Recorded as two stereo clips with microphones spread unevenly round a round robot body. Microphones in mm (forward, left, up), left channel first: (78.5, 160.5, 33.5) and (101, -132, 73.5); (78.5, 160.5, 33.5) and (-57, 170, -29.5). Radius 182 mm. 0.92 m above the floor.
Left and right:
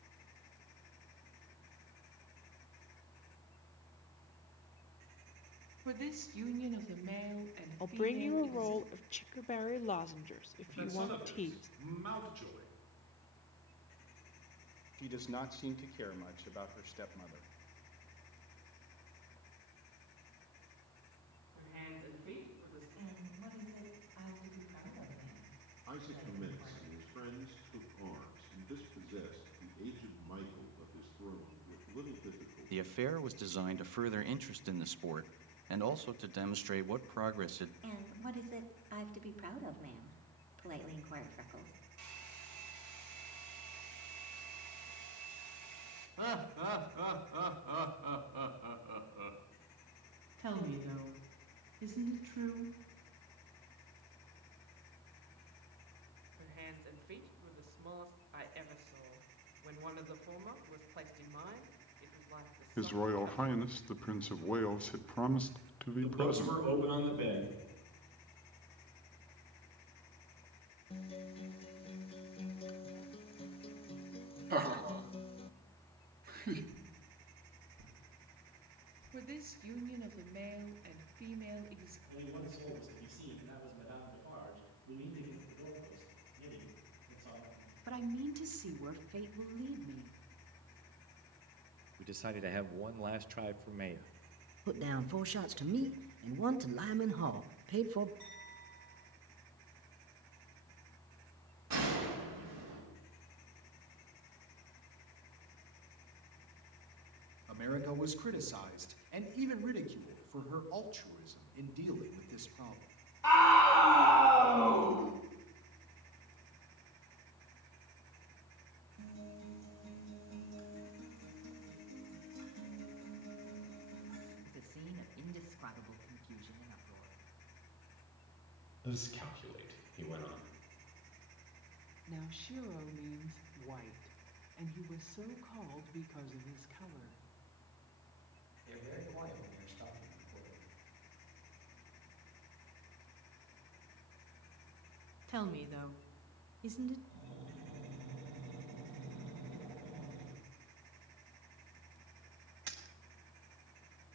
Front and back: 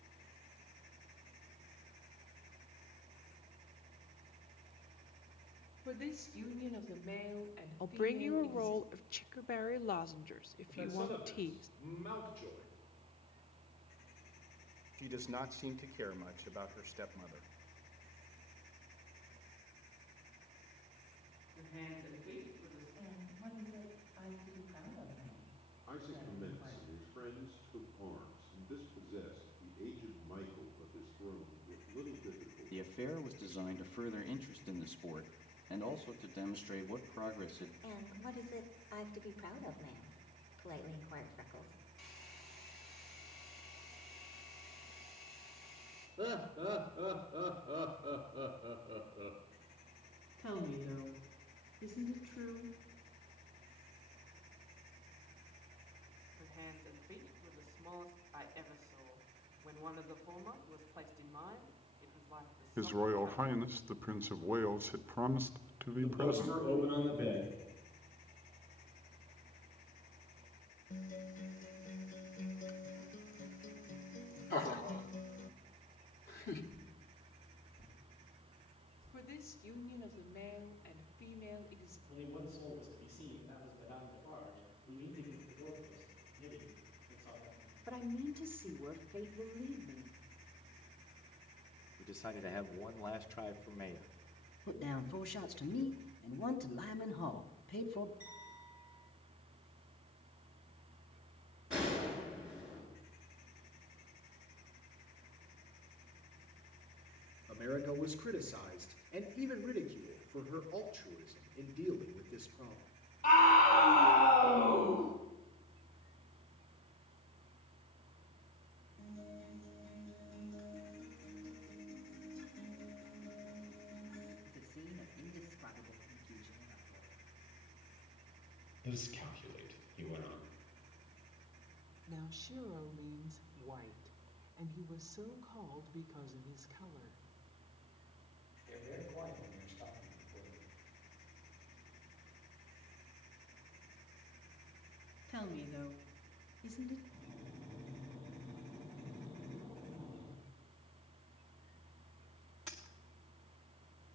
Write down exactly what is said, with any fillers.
For this union of the male and I'll bring you female a exist. roll of chickerberry lozenges if you want to Syllabus. tease. Mountjoy. She does not seem to care much about her stepmother. For hands and feet, for the And what is it I should be proud of then? Isaac That Comenius and his friends took arms and dispossessed the aged Michael of his throne with little difficulty. The affair was designed to further interest in the sport and also to demonstrate what progress it... And what is it I've to be proud of, ma'am? Politely inquired Freckles. Tell me, though, isn't it true? Her hands and feet were the smallest I ever saw. When one of the former was placed in mine, it was like the His Royal Highness, the Prince of Wales, had promised to be the present. The books were open on the bed. For this union of the male and female ex- Only one soul was to be seen, and that was Madame Defarge, leaning against the doorpost, knitting, and saw nothing. But I mean to see where fate will lead me. We decided to have one last try for mayor. Put down four shots to me and one to Lyman Hall. Paid for... America was criticized and even ridiculed for her altruism in dealing with this problem. Ow! It's a scene of indescribable confusion and uproar. Let us calculate, he went on. Now Shiro means white, and he was so called because of his color. Get very quiet when you're stopping recording. Tell me, though, isn't it?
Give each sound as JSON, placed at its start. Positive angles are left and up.
{"t": 5.8, "sound": "a woman speaking", "azimuth_deg": -75, "distance_m": 1.9}
{"t": 7.8, "sound": "a woman speaking", "azimuth_deg": 30, "distance_m": 0.5}
{"t": 10.7, "sound": "a man speaking", "azimuth_deg": -45, "distance_m": 2.0}
{"t": 15.0, "sound": "a man speaking", "azimuth_deg": 160, "distance_m": 0.6}
{"t": 21.6, "sound": "a woman speaking", "azimuth_deg": -55, "distance_m": 6.0}
{"t": 23.0, "sound": "a woman speaking", "azimuth_deg": -80, "distance_m": 4.5}
{"t": 25.9, "sound": "a man speaking", "azimuth_deg": -60, "distance_m": 2.0}
{"t": 32.7, "sound": "a man speaking", "azimuth_deg": -85, "distance_m": 0.6}
{"t": 37.8, "sound": "a woman speaking", "azimuth_deg": -20, "distance_m": 2.5}
{"t": 42.0, "sound": "a hair dryer", "azimuth_deg": -60, "distance_m": 2.5}
{"t": 46.2, "sound": "laughter", "azimuth_deg": -110, "distance_m": 1.7}
{"t": 50.4, "sound": "a woman speaking", "azimuth_deg": -65, "distance_m": 1.9}
{"t": 56.4, "sound": "a woman speaking", "azimuth_deg": -140, "distance_m": 1.1}
{"t": 62.8, "sound": "a man speaking", "azimuth_deg": 170, "distance_m": 0.6}
{"t": 66.0, "sound": "a man speaking", "azimuth_deg": -85, "distance_m": 4.5}
{"t": 70.9, "sound": "a guitar", "azimuth_deg": 35, "distance_m": 0.8}
{"t": 74.5, "sound": "laughter", "azimuth_deg": -25, "distance_m": 1.8}
{"t": 76.7, "sound": "a whoosh", "azimuth_deg": -55, "distance_m": 2.5}
{"t": 79.1, "sound": "a woman speaking", "azimuth_deg": -25, "distance_m": 1.8}
{"t": 82.1, "sound": "a man speaking", "azimuth_deg": -40, "distance_m": 8.5}
{"t": 87.9, "sound": "a woman speaking", "azimuth_deg": -115, "distance_m": 1.1}
{"t": 92.0, "sound": "a man speaking", "azimuth_deg": -110, "distance_m": 0.6}
{"t": 94.7, "sound": "a man speaking", "azimuth_deg": -45, "distance_m": 1.0}
{"t": 98.2, "sound": "a clink", "azimuth_deg": -80, "distance_m": 8.5}
{"t": 101.7, "sound": "a gunshot", "azimuth_deg": -70, "distance_m": 6.5}
{"t": 107.5, "sound": "a man speaking", "azimuth_deg": -75, "distance_m": 1.5}
{"t": 113.2, "sound": "a scream", "azimuth_deg": 15, "distance_m": 6.5}
{"t": 119.0, "sound": "a guitar", "azimuth_deg": -55, "distance_m": 3.0}
{"t": 124.5, "sound": "a man speaking", "azimuth_deg": -60, "distance_m": 1.4}
{"t": 128.8, "sound": "a man speaking", "azimuth_deg": 15, "distance_m": 5.0}
{"t": 132.1, "sound": "a woman speaking", "azimuth_deg": 180, "distance_m": 0.7}
{"t": 138.7, "sound": "a man speaking", "azimuth_deg": -40, "distance_m": 7.0}
{"t": 145.3, "sound": "a woman speaking", "azimuth_deg": -55, "distance_m": 1.2}
{"t": 147.1, "sound": "breathing", "azimuth_deg": -85, "distance_m": 4.0}
{"t": 152.7, "sound": "a dropped coin", "azimuth_deg": -65, "distance_m": 1.0}